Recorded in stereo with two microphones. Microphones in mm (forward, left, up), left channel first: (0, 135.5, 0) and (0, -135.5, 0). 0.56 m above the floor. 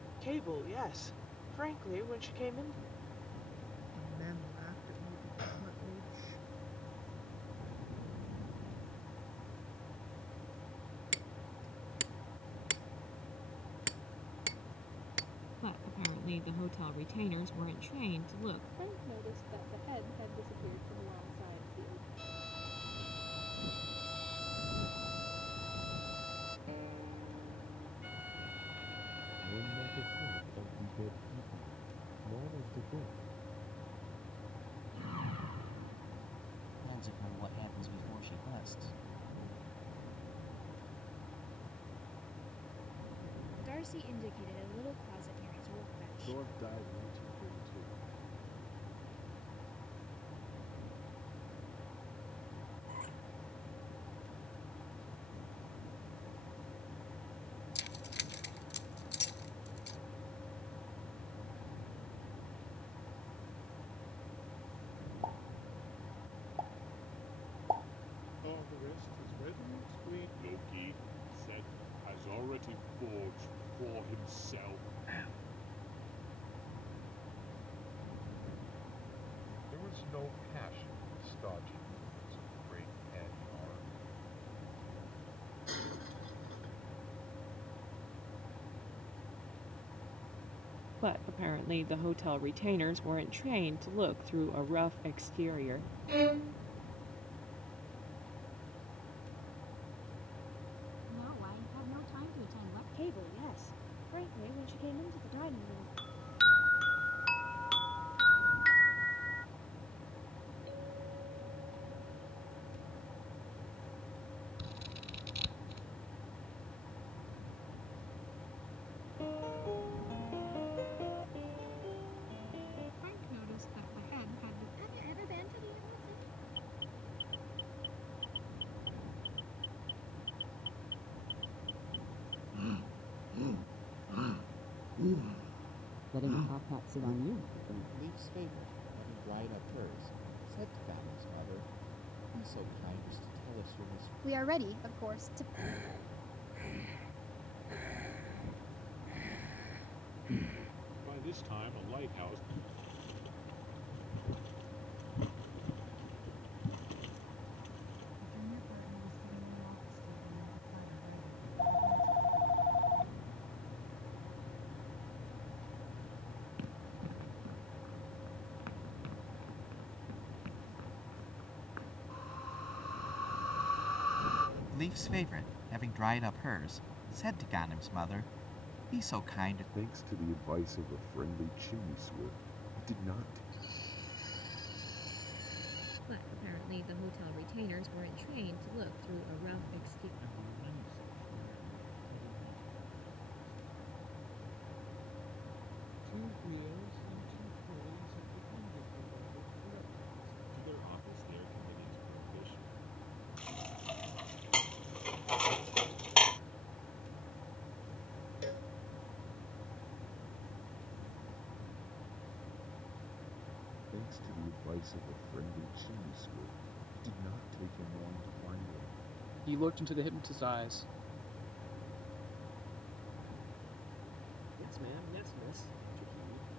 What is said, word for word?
Cable, yes. Frankly, when she came in... And then laughed at me because my age. But apparently the hotel retainers weren't trained to look. Frank noticed that the head had disappeared from alongside the opening. One not the sight of the dead people, nor of the book. Depends upon what happens before she busts. Darcy indicated a little closet near his workbench. Thorpe died in eighteen thirty-two. All the rest is readily explained. Loki, Seth has already forged for himself. There was no passion in the stodgy movements of the great canny arm. But apparently the hotel retainers weren't trained to look through a rough exterior. No, I have no time to attend lectures. Cable, yes. Frankly, when she came into the dining room... Frank noticed that the head had... Have you ever been to the Emerald City? Putting a top hat sit on you, Frank. Leaf's favorite, having dried up hers, said to Fallon's mother, "Be so kind as to tell us your mis..." We are ready, of course, to... By this time, a lighthouse... The junior partner was sitting at an office table near the planner, writing. Leaf's favorite, having dried up hers, said to Ganem's mother, "Be so kind..." Thanks to the advice of a friendly chimney swift, it did not... But apparently the hotel retainers weren't trained to look through a rough exterior. And there were many such during what probably became my tenancy. Two wheels and two pulleys have depended forever collectively to their office air committee's prohibition. Thanks to the advice of a friendly chimney swift, it did not take him long to find one. He looked into the hypnotist's eyes. Yes, ma'am. Yes, miss, answered he.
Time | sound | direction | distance
0.2 | a woman speaking | centre (ahead or behind) | ?
4.0 | a woman speaking | 10° right (ahead or behind) | ?
5.4 | a gunshot | 45° left (ahead or behind) | ?
11.1 | hammering | 50° right (ahead or behind) | ?
15.6 | a woman speaking | 25° left (ahead or behind) | ?
18.8 | a woman speaking | 20° right (ahead or behind) | ?
22.2 | a violin | centre (ahead or behind) | ?
26.7 | a guitar | 20° right (ahead or behind) | ?
28.0 | a violin | 5° right (ahead or behind) | ?
29.4 | a man speaking | 20° right (ahead or behind) | ?
34.9 | a whoosh | 75° right (ahead or behind) | ?
36.8 | a man speaking | 20° left (ahead or behind) | ?
43.6 | a woman speaking | centre (ahead or behind) | ?
46.2 | a man speaking | 15° left (ahead or behind) | ?
52.9 | a squeak | 30° right (ahead or behind) | ?
57.8 | keys jangling | 40° left (ahead or behind) | ?
65.2 | a pop | 20° right (ahead or behind) | ?
68.4 | a man speaking | 45° left (ahead or behind) | ?
70.4 | a man speaking | 25° right (ahead or behind) | ?
75.1 | whispering | 5° left (ahead or behind) | ?
79.7 | a man speaking | 5° left (ahead or behind) | ?
85.7 | breaking glass | 50° right (ahead or behind) | ?
91.0 | a woman speaking | 25° right (ahead or behind) | ?
96.1 | a violin | 35° right (ahead or behind) | ?
101.1 | a woman speaking | 80° right | ?
102.9 | a woman speaking | 25° left (ahead or behind) | ?
106.0 | a chime | 5° left (ahead or behind) | ?
110.7 | a clink | 35° right (ahead or behind) | ?
114.6 | scissors | 80° right | ?
119.2 | a piano | 10° left (ahead or behind) | ?
121.3 | a piano | 20° right (ahead or behind) | ?
123.0 | a woman speaking | 75° right (ahead or behind) | ?
124.8 | a woman speaking | 40° right (ahead or behind) | ?
126.5 | an alarm | 35° right (ahead or behind) | ?
132.5 | a shout | 60° right (ahead or behind) | ?
136.1 | a man speaking | 15° right (ahead or behind) | ?
137.9 | a man speaking | 30° right (ahead or behind) | ?
144.2 | a woman speaking | 15° right (ahead or behind) | ?
145.5 | a gasp | 5° right (ahead or behind) | ?
150.9 | a man speaking | 25° right (ahead or behind) | ?
152.5 | boiling | 55° left (ahead or behind) | ?
158.2 | a woman speaking | 65° right (ahead or behind) | ?
161.4 | a phone ringing | 45° left (ahead or behind) | ?
166.6 | running footsteps | 65° right (ahead or behind) | ?
172.1 | a whoosh | 75° right (ahead or behind) | ?
174.7 | a man speaking | centre (ahead or behind) | ?
179.8 | a man speaking | 10° right (ahead or behind) | ?
183.5 | cutlery clinking | 15° left (ahead or behind) | ?
186.1 | a woman speaking | 55° right (ahead or behind) | ?
190.2 | a man speaking | 55° right (ahead or behind) | ?
196.1 | a man speaking | 20° right (ahead or behind) | ?
200.5 | a man speaking | 70° right (ahead or behind) | ?
203.4 | dishes clattering | 5° left (ahead or behind) | ?
208.4 | a cowbell | 50° right (ahead or behind) | ?
213.9 | a man speaking | 15° right (ahead or behind) | ?
219.5 | a man speaking | 20° right (ahead or behind) | ?
224.6 | a man speaking | 55° right (ahead or behind) | ?